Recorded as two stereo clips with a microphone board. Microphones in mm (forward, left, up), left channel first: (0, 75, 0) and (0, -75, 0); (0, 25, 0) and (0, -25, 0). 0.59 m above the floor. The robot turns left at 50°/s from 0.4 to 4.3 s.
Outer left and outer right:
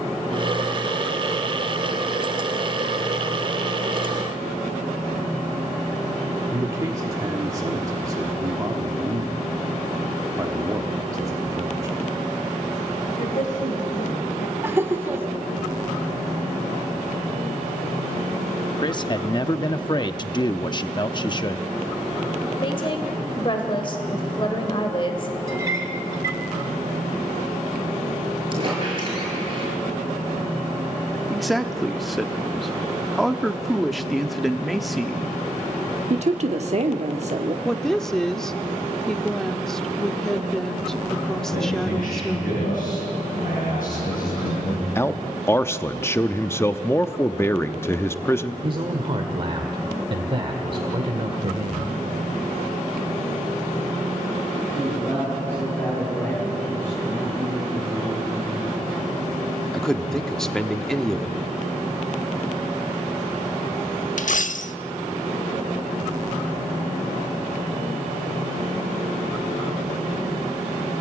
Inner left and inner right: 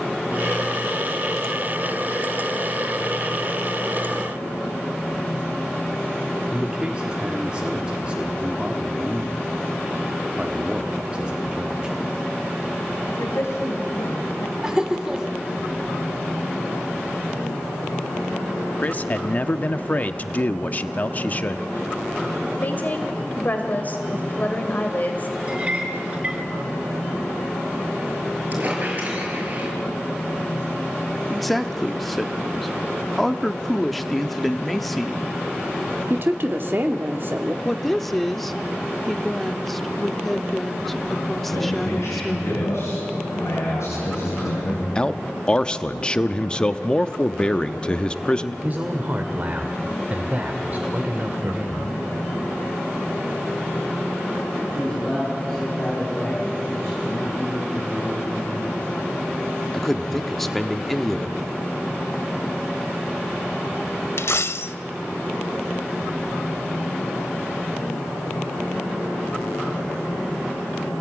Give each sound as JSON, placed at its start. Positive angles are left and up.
{"t": 6.5, "sound": "a man speaking", "side_deg": -25, "distance_m": 1.4}
{"t": 13.1, "sound": "a woman speaking", "side_deg": 65, "distance_m": 3.5}
{"t": 14.6, "sound": "laughter", "side_deg": -15, "distance_m": 1.8}
{"t": 18.8, "sound": "a man speaking", "side_deg": 30, "distance_m": 0.6}
{"t": 22.6, "sound": "a woman speaking", "side_deg": 35, "distance_m": 2.0}
{"t": 25.5, "sound": "a clink", "side_deg": -25, "distance_m": 4.5}
{"t": 28.5, "sound": "a squeak", "side_deg": -35, "distance_m": 7.0}
{"t": 31.3, "sound": "a man speaking", "side_deg": 0, "distance_m": 0.8}
{"t": 36.1, "sound": "a woman speaking", "side_deg": -50, "distance_m": 1.2}
{"t": 37.6, "sound": "a woman speaking", "side_deg": 5, "distance_m": 1.1}
{"t": 41.5, "sound": "a man speaking", "side_deg": 85, "distance_m": 9.0}
{"t": 45.0, "sound": "a man speaking", "side_deg": 20, "distance_m": 0.6}
{"t": 48.6, "sound": "a man speaking", "side_deg": -35, "distance_m": 1.8}
{"t": 54.7, "sound": "a man speaking", "side_deg": 15, "distance_m": 10.0}
{"t": 59.7, "sound": "a man speaking", "side_deg": 5, "distance_m": 1.3}
{"t": 64.2, "sound": "a dropped coin", "side_deg": 65, "distance_m": 0.6}